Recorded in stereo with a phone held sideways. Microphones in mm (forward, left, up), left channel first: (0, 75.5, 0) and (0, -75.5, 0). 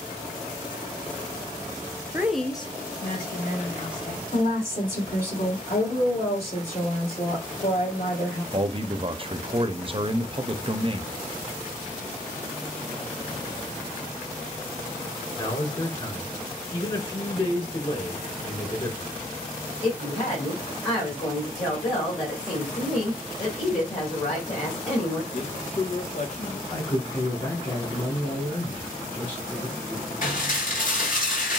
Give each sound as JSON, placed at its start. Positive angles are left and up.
{"t": 2.1, "sound": "a woman speaking", "side_deg": -20, "distance_m": 0.9}
{"t": 4.3, "sound": "a woman speaking", "side_deg": 80, "distance_m": 3.0}
{"t": 5.7, "sound": "a woman speaking", "side_deg": 50, "distance_m": 3.0}
{"t": 8.5, "sound": "a man speaking", "side_deg": -35, "distance_m": 0.6}
{"t": 15.4, "sound": "a man speaking", "side_deg": 35, "distance_m": 3.5}
{"t": 19.8, "sound": "a woman speaking", "side_deg": 40, "distance_m": 2.0}
{"t": 25.3, "sound": "a man speaking", "side_deg": 50, "distance_m": 1.3}
{"t": 26.7, "sound": "a man speaking", "side_deg": 35, "distance_m": 3.0}
{"t": 30.2, "sound": "dishes clattering", "side_deg": 65, "distance_m": 3.5}